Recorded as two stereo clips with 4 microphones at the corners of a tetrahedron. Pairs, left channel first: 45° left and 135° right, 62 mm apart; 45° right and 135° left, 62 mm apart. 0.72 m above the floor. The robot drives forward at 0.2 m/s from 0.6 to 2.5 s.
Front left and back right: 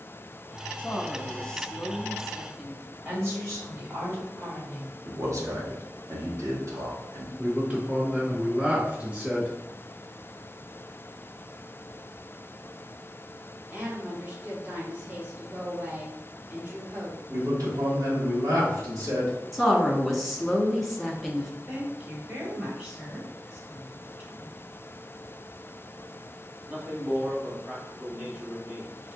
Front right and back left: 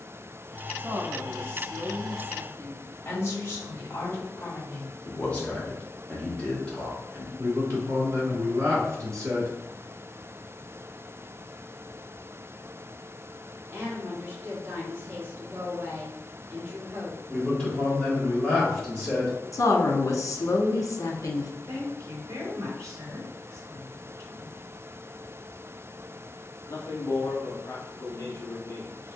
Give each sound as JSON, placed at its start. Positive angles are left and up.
{"t": 0.8, "sound": "a woman speaking", "azimuth_deg": 95, "distance_m": 0.6}
{"t": 3.0, "sound": "a woman speaking", "azimuth_deg": -90, "distance_m": 2.0}
{"t": 5.0, "sound": "a man speaking", "azimuth_deg": -110, "distance_m": 1.0}
{"t": 7.4, "sound": "a man speaking", "azimuth_deg": 165, "distance_m": 1.7}
{"t": 13.7, "sound": "a woman speaking", "azimuth_deg": 175, "distance_m": 1.3}
{"t": 17.3, "sound": "a man speaking", "azimuth_deg": -115, "distance_m": 1.9}
{"t": 19.5, "sound": "a woman speaking", "azimuth_deg": -50, "distance_m": 0.9}
{"t": 21.7, "sound": "a woman speaking", "azimuth_deg": 165, "distance_m": 1.4}
{"t": 26.7, "sound": "a man speaking", "azimuth_deg": -75, "distance_m": 1.8}